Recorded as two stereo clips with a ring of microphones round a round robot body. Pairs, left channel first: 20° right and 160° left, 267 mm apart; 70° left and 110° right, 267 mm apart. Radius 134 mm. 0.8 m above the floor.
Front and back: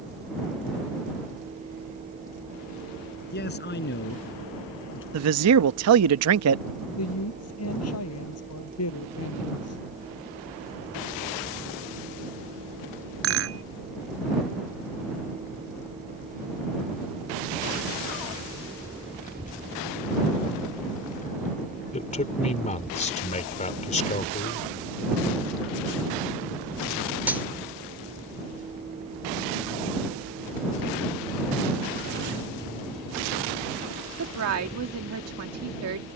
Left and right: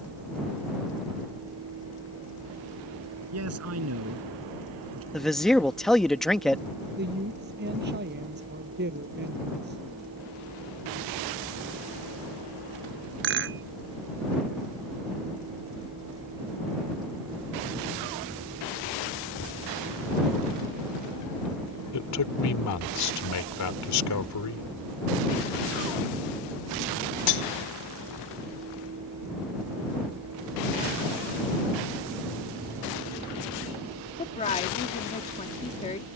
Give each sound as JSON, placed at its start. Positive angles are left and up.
{"t": 3.3, "sound": "a man speaking", "azimuth_deg": -75}
{"t": 5.1, "sound": "a man speaking", "azimuth_deg": 155}
{"t": 7.0, "sound": "a woman speaking", "azimuth_deg": -60}
{"t": 13.2, "sound": "a rattle", "azimuth_deg": -160}
{"t": 19.2, "sound": "a child speaking", "azimuth_deg": 40}
{"t": 21.9, "sound": "a man speaking", "azimuth_deg": 45}
{"t": 27.3, "sound": "cutlery clinking", "azimuth_deg": 75}
{"t": 34.2, "sound": "a woman speaking", "azimuth_deg": 130}